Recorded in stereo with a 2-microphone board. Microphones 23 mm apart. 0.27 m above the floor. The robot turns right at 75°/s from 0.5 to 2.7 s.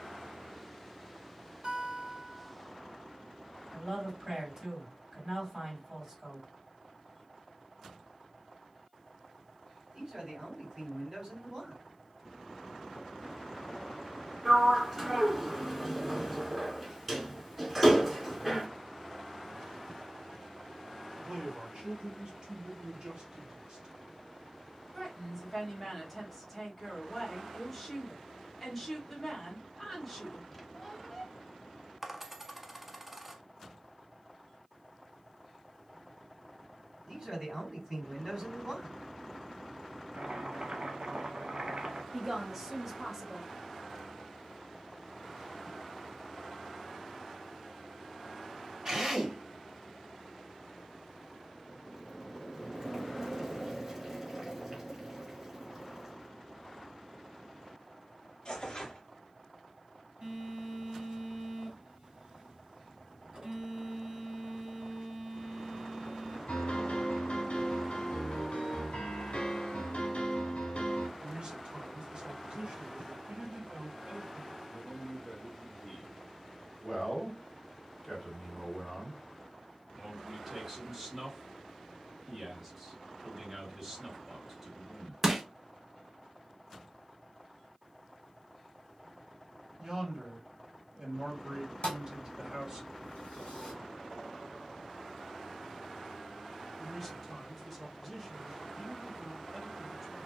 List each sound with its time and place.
1.6 s a guitar: 120° right, 1.8 m; by 2.5 s 50° right, 1.8 m
3.7 s a man speaking: 30° right (ahead or behind), 1.8 m
9.9 s a man speaking: 40° right (ahead or behind), 1.9 m
14.4 s a sliding door: 10° right (ahead or behind), 0.9 m
21.2 s a man speaking: 40° right (ahead or behind), 1.2 m
24.9 s a woman speaking: 5° left (ahead or behind), 1.2 m
30.5 s a squeak: 5° left (ahead or behind), 0.7 m
32.0 s a dropped coin: 5° right (ahead or behind), 0.5 m
37.1 s a man speaking: 40° right (ahead or behind), 2 m
40.1 s chopping: 45° right (ahead or behind), 0.7 m
42.1 s a woman speaking: 10° right (ahead or behind), 0.9 m
48.9 s a drill: 25° right (ahead or behind), 1.3 m
51.7 s boiling: 20° right (ahead or behind), 0.9 m
58.5 s tearing paper: 40° left (ahead or behind), 0.8 m
60.2 s a phone buzzing: 55° right (ahead or behind), 1.3 m
66.5 s a piano: 70° left (ahead or behind), 0.8 m
71.2 s a man speaking: 50° right (ahead or behind), 1.3 m
74.7 s a man speaking: 20° left (ahead or behind), 0.9 m
76.8 s a man speaking: 5° right (ahead or behind), 1.6 m
79.9 s a man speaking: 15° right (ahead or behind), 1.5 m
85.2 s crushing: 15° right (ahead or behind), 0.7 m
89.8 s a man speaking: 25° right (ahead or behind), 1.3 m
91.8 s a thud: 70° left (ahead or behind), 1.0 m
96.8 s a man speaking: centre (ahead or behind), 1.0 m